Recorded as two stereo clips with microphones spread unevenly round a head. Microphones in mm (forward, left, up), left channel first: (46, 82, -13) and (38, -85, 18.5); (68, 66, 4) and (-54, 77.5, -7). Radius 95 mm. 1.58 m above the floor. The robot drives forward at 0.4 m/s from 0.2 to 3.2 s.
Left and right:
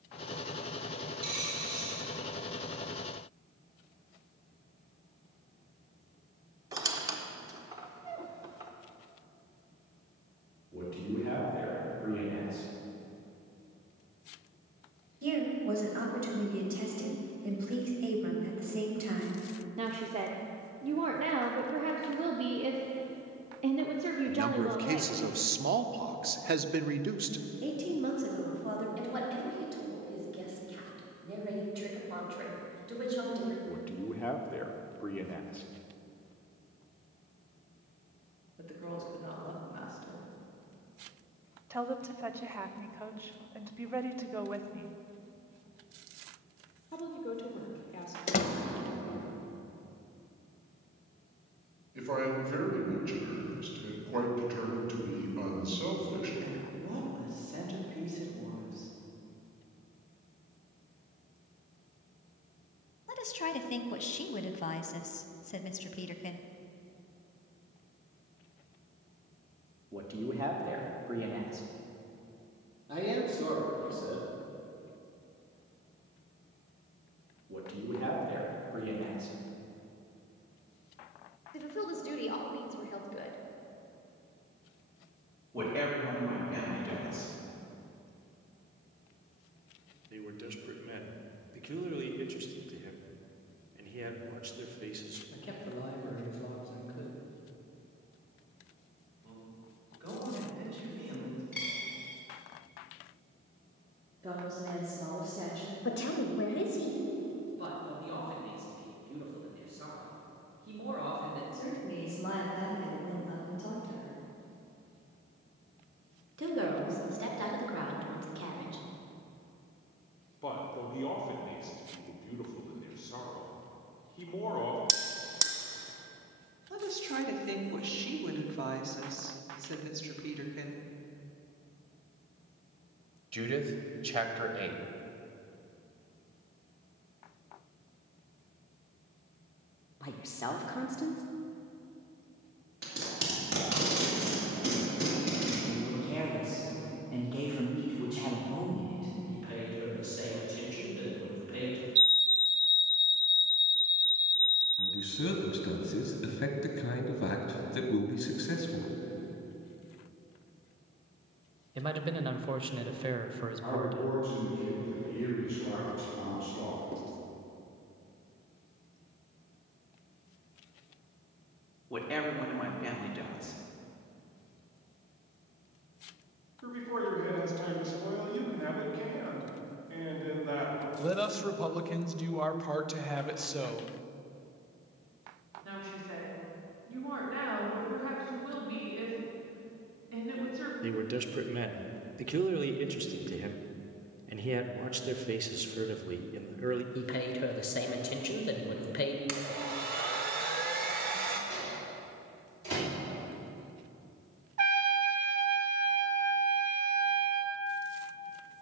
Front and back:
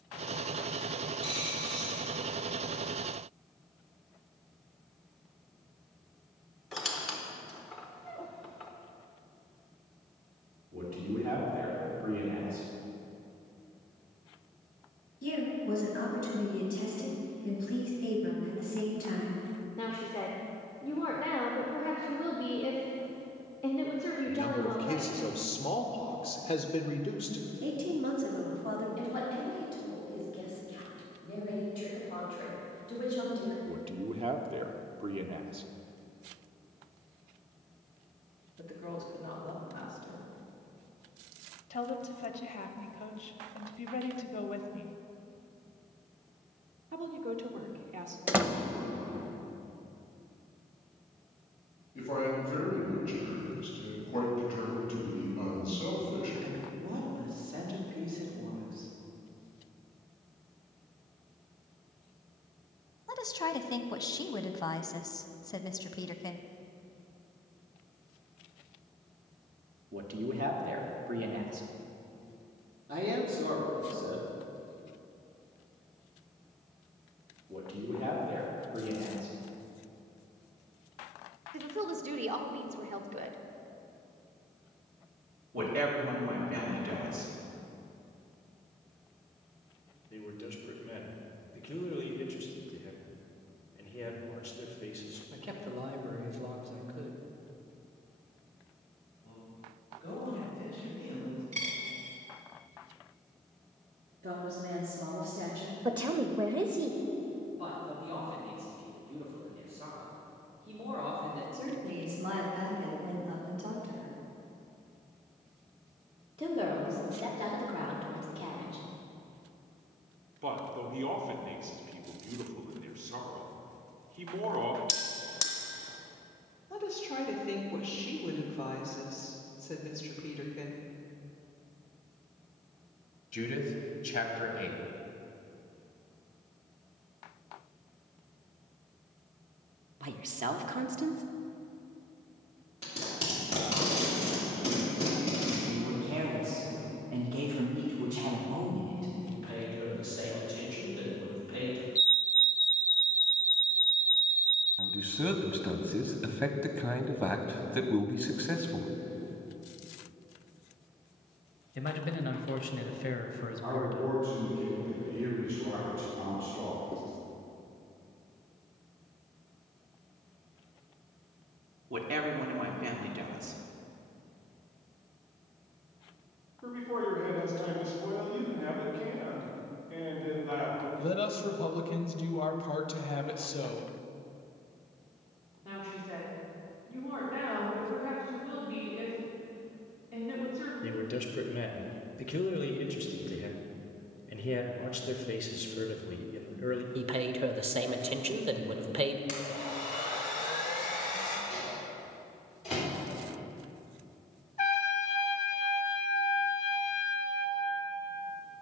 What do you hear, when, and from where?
1.2 s a dropped coin: 125° right, 2 m; by 2.0 s 130° right, 2.5 m
6.7 s a squeak: 85° right, 0.6 m
10.7 s a man speaking: 170° right, 3.5 m
15.2 s a woman speaking: 55° right, 2.0 m
19.8 s a woman speaking: 65° right, 0.5 m
24.3 s a man speaking: 65° right, 0.5 m
27.6 s a woman speaking: 150° right, 1.2 m
29.0 s a woman speaking: 70° right, 3 m
33.6 s a man speaking: straight behind, 0.5 m
38.6 s a woman speaking: 140° right, 1.4 m
41.7 s a woman speaking: 20° right, 0.6 m
46.9 s a woman speaking: 155° left, 0.9 m
48.3 s a door slam: 100° left, 0.8 m
52.0 s a man speaking: 65° right, 2 m
56.4 s a woman speaking: 150° right, 1.5 m
63.1 s a woman speaking: 40° left, 0.5 m
69.9 s a man speaking: 170° right, 0.9 m
72.9 s a man speaking: 155° right, 1.1 m
77.5 s a man speaking: 125° right, 2.0 m
81.5 s a woman speaking: 145° left, 0.8 m
85.5 s a woman speaking: 170° right, 2 m
90.1 s a man speaking: 75° right, 1.0 m
95.3 s a man speaking: 150° left, 1.5 m
99.2 s a man speaking: 75° right, 3.5 m
101.5 s a dropped coin: straight behind, 1.8 m
104.2 s a woman speaking: 160° right, 1.0 m
105.8 s a woman speaking: 120° left, 0.6 m
107.6 s a man speaking: 125° right, 1.4 m
111.5 s a woman speaking: 160° left, 1.6 m
116.4 s a woman speaking: 120° right, 1.6 m
120.4 s a man speaking: 160° left, 1.1 m
124.9 s a bell: 50° right, 0.8 m
126.7 s a woman speaking: 85° right, 1.0 m
133.3 s a man speaking: 40° right, 0.9 m
140.0 s a woman speaking: 160° left, 0.7 m
142.8 s tape being pulled: 125° right, 2 m
145.7 s a man speaking: 175° left, 0.9 m
149.3 s a man speaking: 145° right, 3 m
151.9 s a fire alarm: 50° right, 2.5 m
154.8 s a man speaking: 95° left, 0.7 m
161.8 s a man speaking: 30° right, 0.6 m
163.6 s a man speaking: 170° right, 3 m
166.9 s writing: 120° right, 0.9 m
171.9 s a woman speaking: straight behind, 0.9 m
176.6 s a man speaking: 105° right, 2 m
181.0 s a man speaking: 15° right, 0.6 m
185.7 s a woman speaking: 110° right, 1.5 m
190.8 s a man speaking: 50° right, 0.5 m
196.9 s a man speaking: 135° left, 0.8 m
199.3 s a blender: 60° right, 1.0 m
201.5 s a microwave: 100° right, 3 m
204.6 s a trumpet: 55° right, 1.0 m